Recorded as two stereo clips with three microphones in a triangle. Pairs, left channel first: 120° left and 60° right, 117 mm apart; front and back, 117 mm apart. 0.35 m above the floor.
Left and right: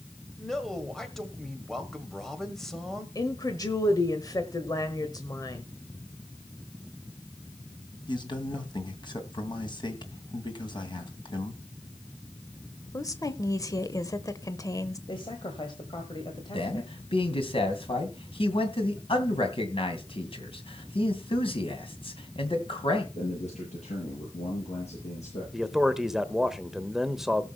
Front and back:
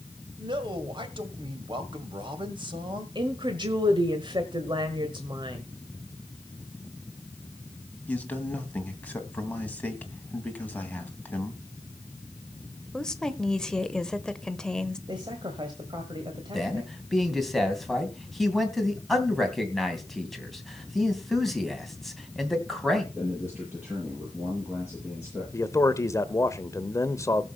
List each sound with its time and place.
0.4 s a man speaking: 155° right, 1.8 m
3.1 s a woman speaking: 160° left, 1.3 m
8.1 s a man speaking: 75° left, 2.5 m
12.9 s a woman speaking: 80° left, 1.0 m
15.1 s a man speaking: 145° left, 1.7 m
16.5 s a man speaking: 90° left, 2.5 m
23.1 s a man speaking: 95° left, 8 m
25.5 s a man speaking: 25° left, 0.9 m